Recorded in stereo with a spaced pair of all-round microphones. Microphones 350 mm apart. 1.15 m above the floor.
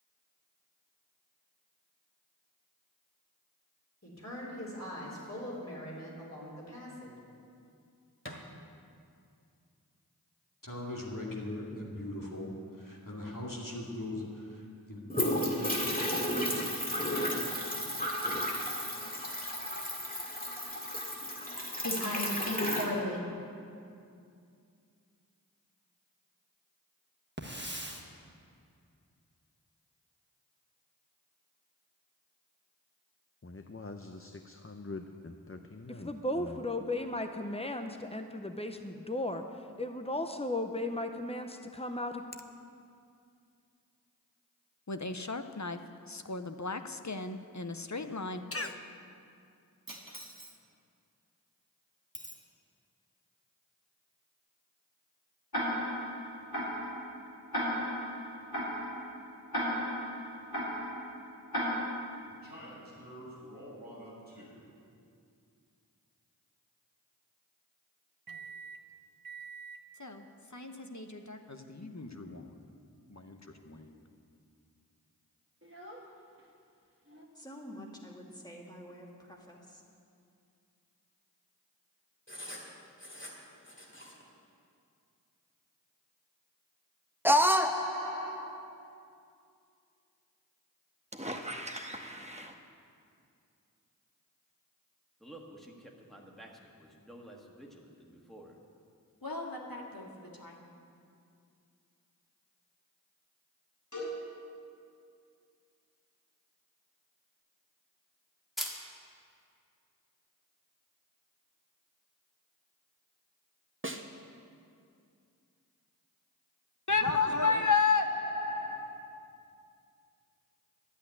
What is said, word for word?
He turned his eyes full of merriment along the passage. Town is regular and beautiful, and the houses are built in His eyes became thoroughly. When it was the six hundred and thirty-ninth If the boat would obey my commands to enter the basement door, it would also obey my commands to come out. With a sharp knife, score the black skin in a straight line. So, science has made your dark... As the evening drew on, my interest waned. So much I would say by way of preface. The look which he kept upon the basket was no less vigilant than before. Well, let that go for the time.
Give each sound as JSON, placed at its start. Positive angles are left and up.
{"t": 4.0, "sound": "a woman speaking", "side_deg": 50, "distance_m": 4.0}
{"t": 8.2, "sound": "a thud", "side_deg": 35, "distance_m": 1.4}
{"t": 10.6, "sound": "a man speaking", "side_deg": 65, "distance_m": 2.5}
{"t": 15.1, "sound": "a toilet flushing", "side_deg": 25, "distance_m": 2.0}
{"t": 21.8, "sound": "a woman speaking", "side_deg": 75, "distance_m": 2.5}
{"t": 27.4, "sound": "a hiss", "side_deg": -30, "distance_m": 1.3}
{"t": 33.4, "sound": "a man speaking", "side_deg": 40, "distance_m": 0.5}
{"t": 35.9, "sound": "a woman speaking", "side_deg": 15, "distance_m": 0.6}
{"t": 42.3, "sound": "a finger snap", "side_deg": 25, "distance_m": 0.7}
{"t": 44.9, "sound": "a woman speaking", "side_deg": 50, "distance_m": 0.6}
{"t": 48.5, "sound": "a cough", "side_deg": 40, "distance_m": 0.9}
{"t": 49.9, "sound": "cutlery clinking", "side_deg": -70, "distance_m": 1.0}
{"t": 52.1, "sound": "a dropped coin", "side_deg": 30, "distance_m": 1.4}
{"t": 55.5, "sound": "ticking", "side_deg": 80, "distance_m": 3.5}
{"t": 62.3, "sound": "a man speaking", "side_deg": 80, "distance_m": 6.5}
{"t": 68.3, "sound": "a microwave", "side_deg": -75, "distance_m": 0.7}
{"t": 69.9, "sound": "a woman speaking", "side_deg": 55, "distance_m": 1.0}
{"t": 71.5, "sound": "a man speaking", "side_deg": 50, "distance_m": 0.9}
{"t": 75.6, "sound": "a child speaking", "side_deg": -35, "distance_m": 1.2}
{"t": 77.3, "sound": "a woman speaking", "side_deg": 10, "distance_m": 1.8}
{"t": 82.3, "sound": "writing", "side_deg": 35, "distance_m": 2.0}
{"t": 87.2, "sound": "a scream", "side_deg": -5, "distance_m": 0.5}
{"t": 91.1, "sound": "a squeak", "side_deg": -20, "distance_m": 0.8}
{"t": 95.2, "sound": "a man speaking", "side_deg": 0, "distance_m": 1.6}
{"t": 99.2, "sound": "a woman speaking", "side_deg": 75, "distance_m": 1.9}
{"t": 103.9, "sound": "a cowbell", "side_deg": 55, "distance_m": 6.0}
{"t": 108.6, "sound": "a camera shutter", "side_deg": 0, "distance_m": 1.7}
{"t": 113.8, "sound": "a snare drum", "side_deg": -35, "distance_m": 0.8}
{"t": 116.9, "sound": "a shout", "side_deg": 55, "distance_m": 0.9}